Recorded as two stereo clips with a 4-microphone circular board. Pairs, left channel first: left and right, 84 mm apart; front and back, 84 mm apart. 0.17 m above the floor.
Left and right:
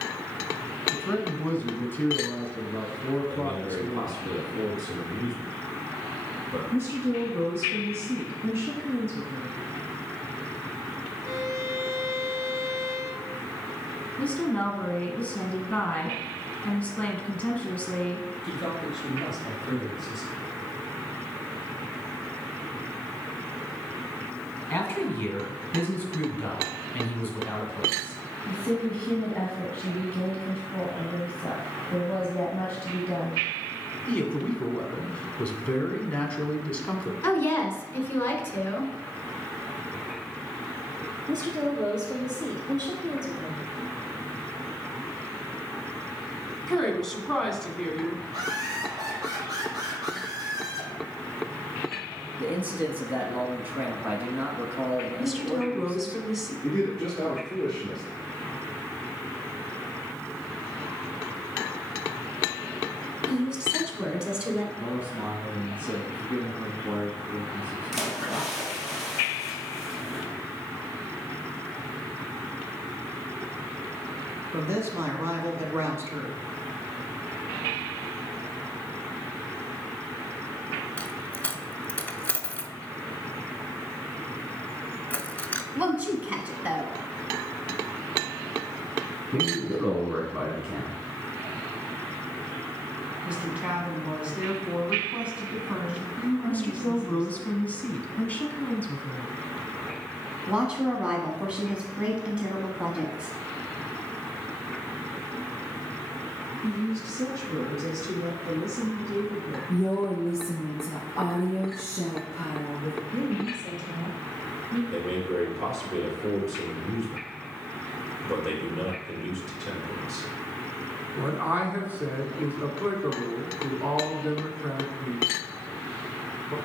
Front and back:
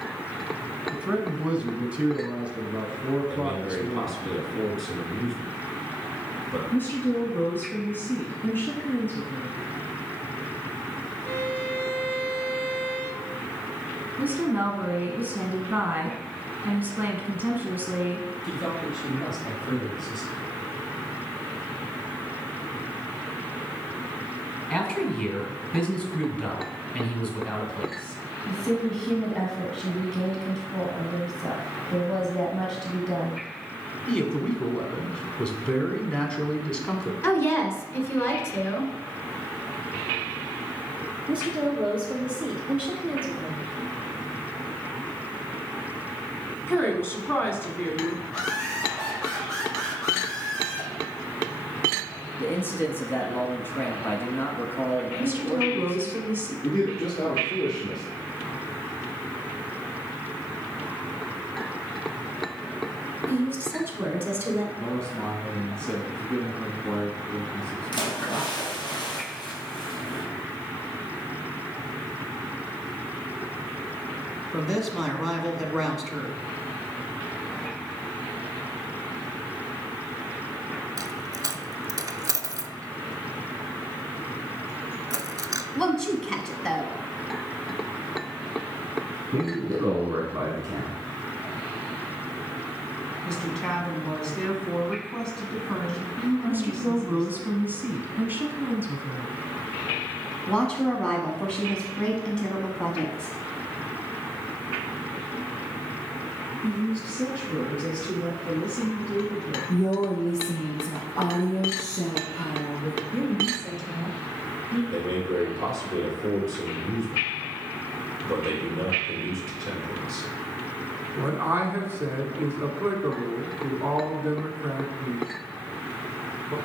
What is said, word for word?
The threatened blizzard materialized at about four o'clock this morning. Possibly a full set of music. But Mister Dole rose from his seat and shook hands with her. Mister Melbury was standing by and exclaimed contemptuously, "He felt that she must have further assistance." After a year, business grew dull, and he was without a place. With superhuman effort, she regained control over herself. There was yet much to be done. He of the weaker weapons was very naturally discomforted. Oh yes, if you like to. Mister Dill rose from his seat and shook hands with him. Harry was surprised to hear you. The incidents of that long tramp, I do not recall any. Mister Dill rose from his seat. You did it just out of foolishness. He used such words as to let Noah smile and said, "If you give him a word, we'll From this, my arrival had roused her. Won't you catch it, though? Please get over it by the camp. Mister Tavern was therefore requested to furnish a few Mister Dill rose from his seat and shook hands with her. Watch her arrival, for she has great and terrible projects. He used such words as to let the listening David hear. You're listening to Audio Shellpile with him, said Tad. They may very possibly afford some amusement, but they do not conduce to temperance. What I have said is applicable to all Democratic people.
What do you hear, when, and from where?
0.9 s a man speaking: 125° left, 1.3 m
3.3 s a man speaking: 90° right, 2.5 m
6.7 s a woman speaking: 55° right, 1.7 m
11.2 s a violin: 55° right, 2 m
14.2 s a woman speaking: 145° left, 1.4 m
18.4 s a man speaking: 5° right, 3 m
24.7 s a man speaking: 55° left, 1.8 m
28.5 s a woman speaking: 75° left, 1.7 m
34.1 s a man speaking: 55° left, 1.1 m
37.2 s a woman speaking: 40° left, 1.4 m
41.3 s a woman speaking: 110° right, 3.5 m
46.7 s a woman speaking: 10° left, 1.5 m
48.3 s laughter: 85° right, 1.7 m
52.4 s a man speaking: 40° right, 1.2 m
55.2 s a woman speaking: 175° right, 1.2 m
56.6 s a man speaking: 5° left, 3 m
63.3 s a woman speaking: 160° right, 1.4 m
64.8 s a man speaking: 65° right, 1.1 m
67.9 s a splash: 5° right, 3 m
74.5 s a man speaking: 90° right, 1.2 m
81.0 s a dropped coin: 155° left, 0.5 m
85.8 s a woman speaking: 75° right, 1.2 m
89.3 s a man speaking: 160° right, 2.5 m
93.2 s a woman speaking: 60° right, 1.2 m
96.5 s a woman speaking: 140° left, 1.1 m
100.5 s a woman speaking: 50° right, 1.1 m
106.6 s a woman speaking: 115° right, 2 m
109.7 s a woman speaking: 40° left, 3 m
113.1 s a woman speaking: 95° right, 2.5 m
114.9 s a man speaking: 135° right, 3.5 m
121.2 s a man speaking: 140° right, 1.3 m